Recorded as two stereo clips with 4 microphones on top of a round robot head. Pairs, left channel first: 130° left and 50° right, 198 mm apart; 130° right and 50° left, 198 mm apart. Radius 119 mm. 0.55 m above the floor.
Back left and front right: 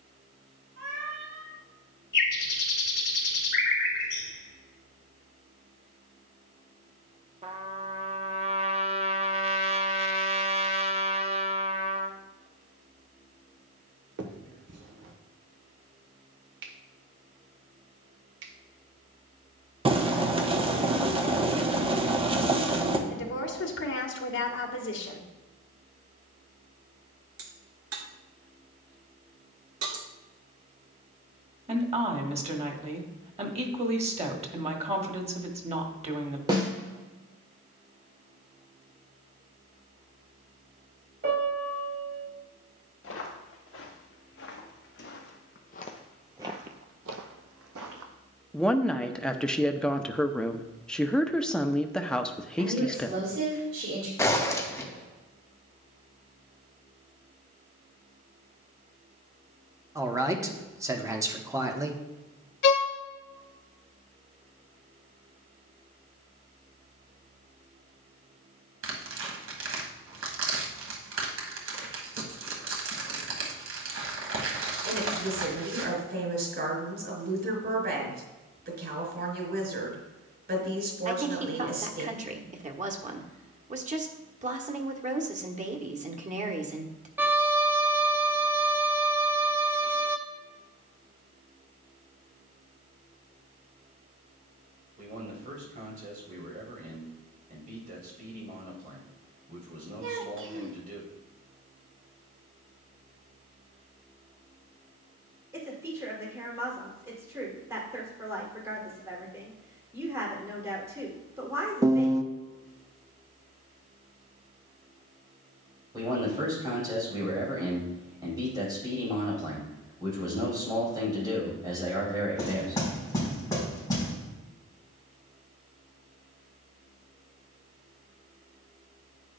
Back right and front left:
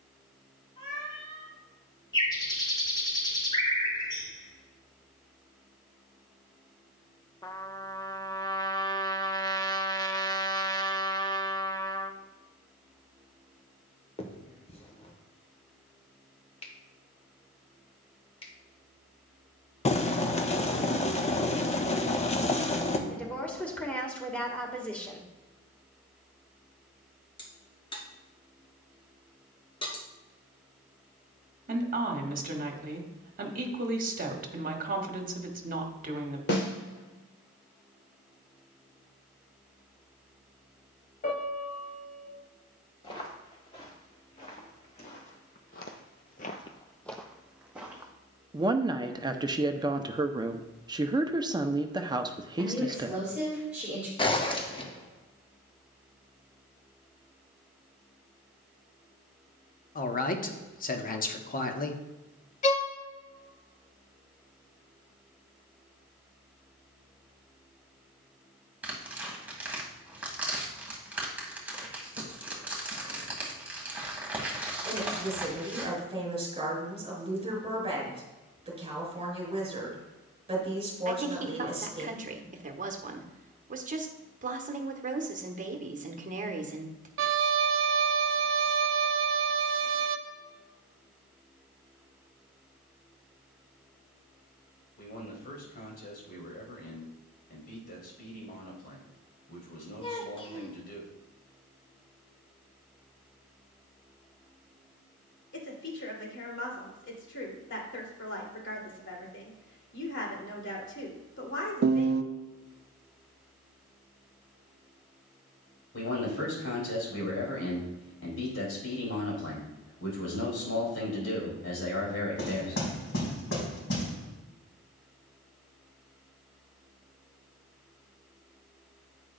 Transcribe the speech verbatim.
The divorce was pronounced without opposition. And I, Mister Knightley, am equally stout in my confidence of its not doing the... One night, after she had gone to her room, she heard her son leave the house with hasty steps. Explosive, she introduced. All right, said Ransford quietly. In the vicinity of famous gardens of Luther Burbank, the California wizard, but these fortunately I think he felt escaped. That country, if there was one, was just blossoming with roses and babies and canaries and... We won the first contest we were ever in and beat that speedy monoplane, which was no small thing to do. It's a feature of the Karamazovs, it's true, that thirst for life regardless of everything. You have it, no doubt, too. But why is it vain? We won the first contest we were ever in and beat that speedy monoplane, which was no small thing to do, as they are very fast.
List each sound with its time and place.
0.8 s a cat meowing: 70° right, 3.5 m
2.1 s a bird: 160° left, 3 m
7.4 s a trumpet: 75° right, 1.0 m
14.2 s a finger snap: 70° right, 1.3 m
19.9 s boiling: 95° right, 1.1 m
23.1 s a woman speaking: 145° left, 1.6 m
27.4 s a crack: 65° right, 1.9 m
31.7 s a woman speaking: 5° left, 1.6 m
36.5 s a snare drum: 115° right, 2.5 m
41.2 s a piano: 90° right, 4.5 m
43.0 s footsteps: 160° left, 3.5 m; by 48.1 s 35° right, 1.9 m
48.5 s a woman speaking: 55° left, 0.7 m
52.6 s a woman speaking: 35° right, 4.5 m
54.2 s a zipper: 165° right, 1.2 m
60.0 s a man speaking: 115° right, 1.1 m
62.6 s a violin: 170° left, 0.7 m
68.8 s tearing paper: 35° right, 1.8 m
74.8 s a woman speaking: 15° right, 4.5 m
81.0 s a woman speaking: straight ahead, 1.3 m
87.2 s a violin: 35° left, 0.5 m
95.0 s a man speaking: 95° right, 4 m
100.0 s a child speaking: 70° right, 1.5 m
105.5 s a woman speaking: 125° right, 2.5 m
111.8 s a piano: 25° left, 0.7 m
115.9 s a man speaking: 120° right, 4.5 m
122.4 s knocking: 155° right, 4 m